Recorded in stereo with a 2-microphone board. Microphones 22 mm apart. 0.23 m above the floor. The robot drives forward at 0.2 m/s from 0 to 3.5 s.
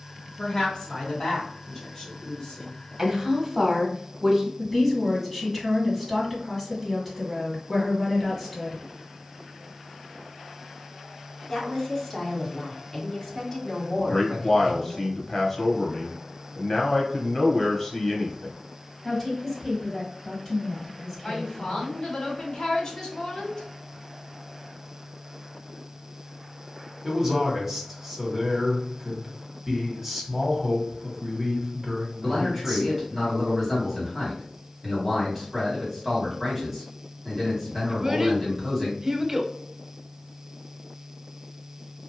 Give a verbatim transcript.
Perhaps by the back, conjectured Lucy. And how far would he— With these words she turned and stalked across the field to the road, where her runabout stood. That was his style of life, and he expected no more. A great while seemed to pass over me, and now I could nowhere see anything. Now take this paper that Doctor Manette has carried. Are you fond of an open carriage, Miss Morland? It was August, so there could be small hope of relief during the latter tree. It not a little resembles in height, in the wide spread of its stalwart branches, and in its venerable Ready? and imposing. Here we go.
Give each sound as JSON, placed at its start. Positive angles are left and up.
{"t": 0.4, "sound": "a woman speaking", "side_deg": 40, "distance_m": 1.9}
{"t": 3.0, "sound": "a woman speaking", "side_deg": -20, "distance_m": 1.0}
{"t": 4.6, "sound": "a woman speaking", "side_deg": 10, "distance_m": 1.6}
{"t": 11.5, "sound": "a woman speaking", "side_deg": 30, "distance_m": 1.7}
{"t": 14.0, "sound": "a man speaking", "side_deg": 25, "distance_m": 1.0}
{"t": 19.0, "sound": "a woman speaking", "side_deg": 15, "distance_m": 1.6}
{"t": 21.2, "sound": "a woman speaking", "side_deg": 45, "distance_m": 1.9}
{"t": 27.0, "sound": "a man speaking", "side_deg": -5, "distance_m": 1.6}
{"t": 32.2, "sound": "a man speaking", "side_deg": 5, "distance_m": 1.8}
{"t": 37.9, "sound": "a child speaking", "side_deg": -20, "distance_m": 0.5}